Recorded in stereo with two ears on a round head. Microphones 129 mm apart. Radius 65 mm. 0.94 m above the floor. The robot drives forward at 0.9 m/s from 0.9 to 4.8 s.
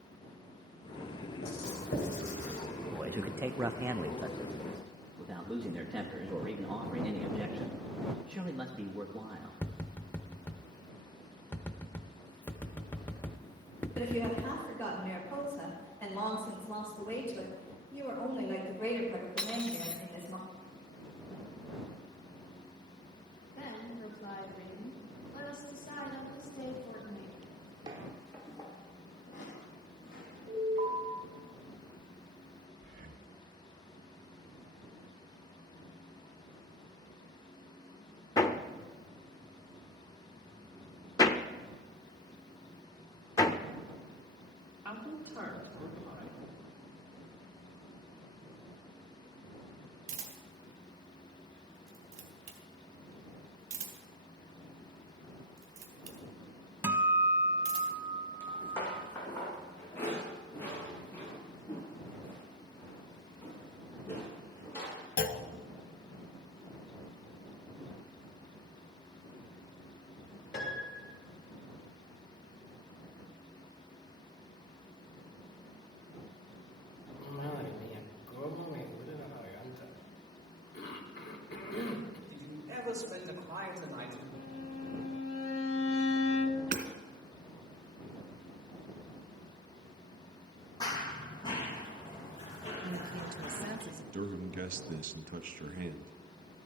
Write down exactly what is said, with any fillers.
Boys who could take rough handling lessons without losing their tempers or even offering any objection surely must be worthwhile. But if you have half forgotten Mariposa and long since lost the way to it, you are only like the greater part of the men here in this moment. Then, replied Raymond, let us decide on this day fortnight. Uncle Tart replied, spend a quiet night. Durgan guessed this and touched her hand.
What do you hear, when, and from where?
1.4 s writing: 80° left, 3 m; by 2.6 s 60° left (ahead or behind), 3.5 m
2.9 s a man speaking: 10° right (ahead or behind), 0.8 m; by 9.5 s 5° right (ahead or behind), 1.1 m
9.6 s tapping: 15° left (ahead or behind), 0.6 m
13.9 s a woman speaking: 15° left (ahead or behind), 4 m
19.4 s cutlery clinking: 5° left (ahead or behind), 0.7 m
23.6 s a woman speaking: 65° left (ahead or behind), 2.5 m
27.4 s footsteps: 50° right (ahead or behind), 1.4 m; by 31.5 s 75° left (ahead or behind), 4.5 m
30.5 s an alarm: 40° right (ahead or behind), 6.5 m
32.8 s breathing: 60° right (ahead or behind), 0.6 m
38.4 s hammering: 25° left (ahead or behind), 0.5 m
44.9 s a woman speaking: 15° right (ahead or behind), 3 m
50.1 s a camera shutter: 60° right (ahead or behind), 3 m
56.8 s a guitar: 15° right (ahead or behind), 0.9 m
58.4 s footsteps: 15° left (ahead or behind), 2.5 m
65.2 s a clunk: 75° left (ahead or behind), 0.9 m
70.5 s a piano: 75° left (ahead or behind), 3 m
77.2 s a cough: 80° left, 3 m
82.3 s a man speaking: 25° right (ahead or behind), 4 m
84.3 s a violin: 45° left (ahead or behind), 0.8 m
86.7 s hammering: 65° right (ahead or behind), 2.5 m
90.8 s running footsteps: 30° left (ahead or behind), 1.7 m; by 93.8 s 40° left (ahead or behind), 5 m
92.8 s a woman speaking: 65° right (ahead or behind), 0.8 m
94.1 s a man speaking: 55° right (ahead or behind), 0.7 m